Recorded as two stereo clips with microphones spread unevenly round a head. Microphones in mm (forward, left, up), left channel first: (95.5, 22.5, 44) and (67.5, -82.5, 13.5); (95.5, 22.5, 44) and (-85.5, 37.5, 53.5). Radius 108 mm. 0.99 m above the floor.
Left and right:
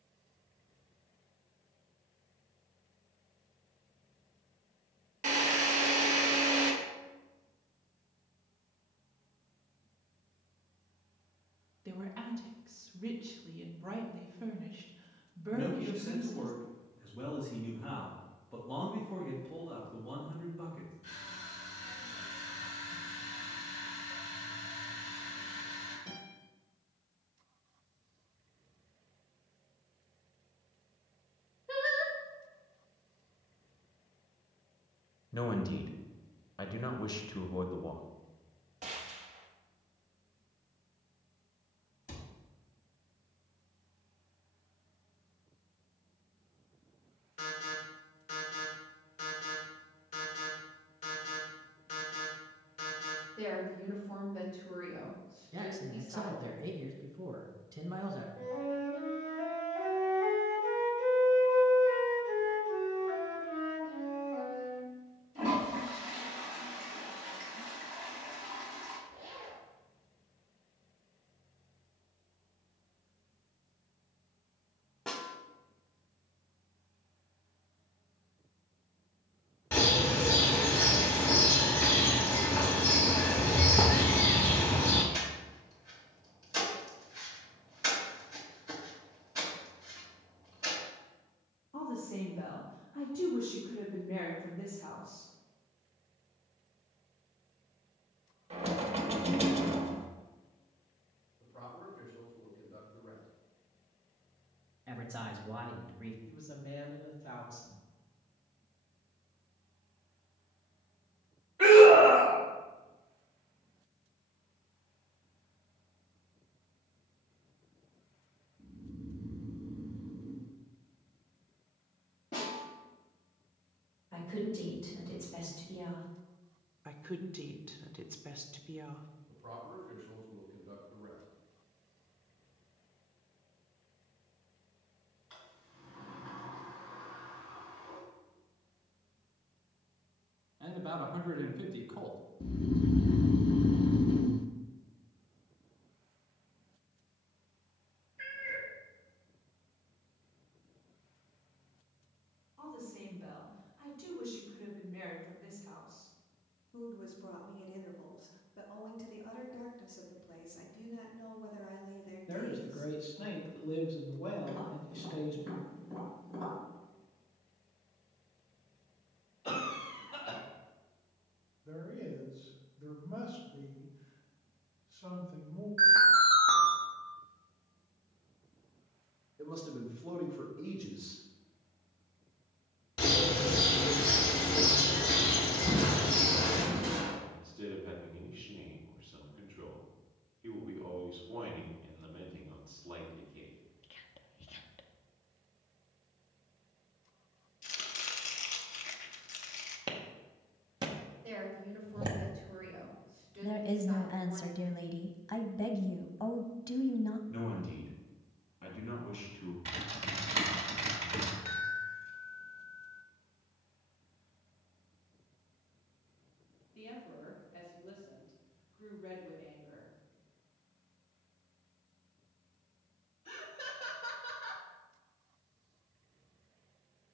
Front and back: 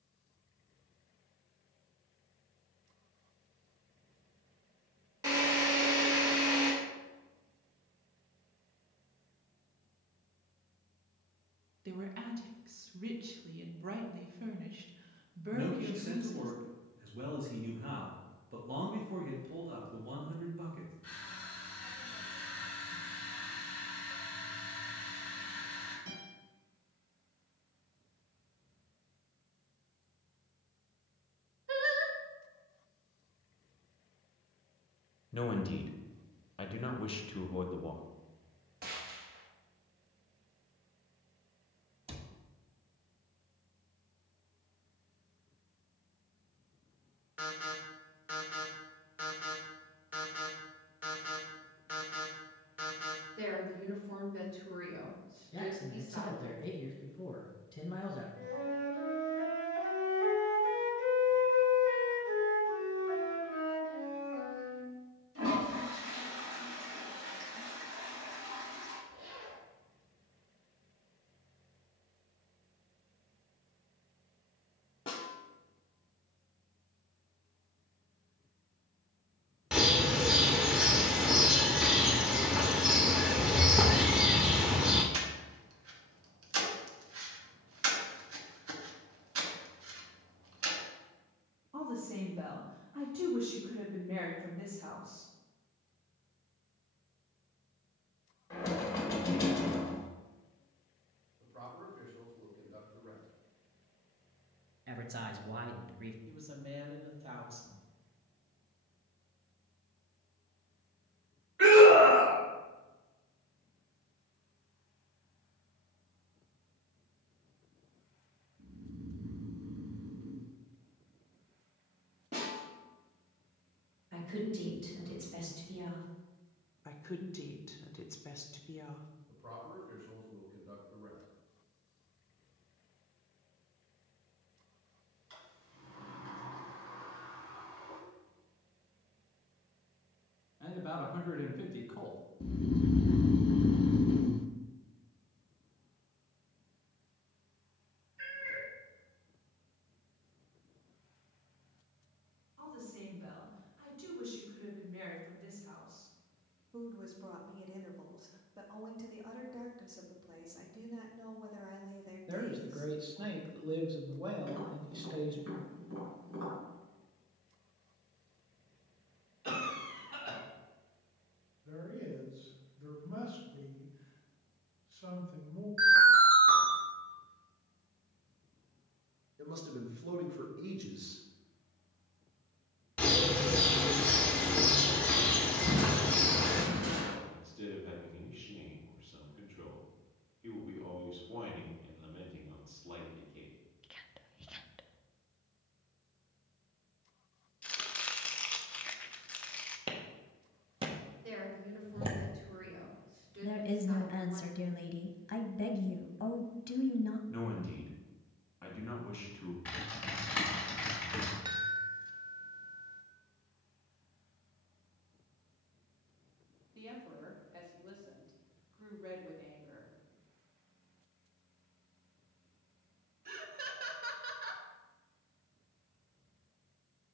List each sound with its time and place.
5.2 s a drill: 115° right, 1.4 m
11.8 s a woman speaking: 160° right, 1.0 m
15.5 s a man speaking: 170° left, 1.1 m
21.0 s crushing: 75° left, 3 m
26.1 s a guitar: 165° right, 1.8 m
31.7 s singing: 165° left, 1.0 m
35.3 s a man speaking: 20° left, 0.9 m
38.8 s a gunshot: 140° right, 0.7 m
42.1 s a cupboard door: 115° left, 0.8 m
47.4 s an alarm: 95° left, 2.5 m
53.4 s a woman speaking: 145° left, 3 m
55.5 s a man speaking: 65° right, 1.3 m
58.4 s a flute: 150° right, 2.5 m
65.3 s a toilet flushing: 160° right, 2.5 m
69.1 s a zipper: 150° right, 2.5 m
75.1 s a snare drum: 30° left, 0.9 m
79.7 s a bird: 95° left, 0.7 m
85.1 s breathing: straight behind, 1.0 m
91.7 s a woman speaking: 115° left, 1.5 m
98.5 s knocking: 80° right, 1.0 m
101.4 s a man speaking: 135° left, 2.5 m
104.9 s a man speaking: 165° right, 0.9 m
106.3 s a woman speaking: 115° left, 1.7 m
111.6 s a scream: 155° right, 2.5 m
118.6 s snoring: 175° right, 0.7 m
122.3 s a snare drum: 125° left, 3 m
124.1 s a woman speaking: 150° left, 3.5 m
126.8 s a woman speaking: 65° right, 0.9 m
129.3 s a man speaking: 115° right, 1.8 m
135.3 s a sliding door: 165° left, 2.5 m
140.6 s a man speaking: 75° right, 1.5 m
142.4 s snoring: 35° left, 0.5 m
148.2 s a cat meowing: 165° right, 3.5 m
152.6 s a woman speaking: 175° right, 3.5 m
156.7 s a woman speaking: 105° left, 1.7 m
162.3 s a man speaking: 110° left, 1.4 m
164.4 s tapping: straight behind, 3.5 m
169.4 s a cough: 135° left, 2.5 m
171.6 s a man speaking: 170° right, 2 m
175.8 s an alarm: 175° right, 2.5 m
179.4 s a man speaking: 165° right, 1.2 m
183.0 s a bird: 80° left, 0.8 m
185.6 s crushing: 150° right, 1.9 m
187.2 s a man speaking: 130° right, 1.7 m
193.8 s whispering: 85° left, 0.6 m
197.6 s chopping: 75° left, 0.6 m
199.9 s a clap: 125° right, 0.8 m
201.2 s a woman speaking: 150° right, 2.5 m
203.4 s a woman speaking: 15° left, 0.8 m
207.3 s a man speaking: 70° left, 2 m
209.7 s typing on a keyboard: 85° right, 1.3 m
211.4 s a chime: 110° left, 0.6 m
216.8 s a woman speaking: 105° left, 2.0 m
223.2 s laughter: 135° left, 1.2 m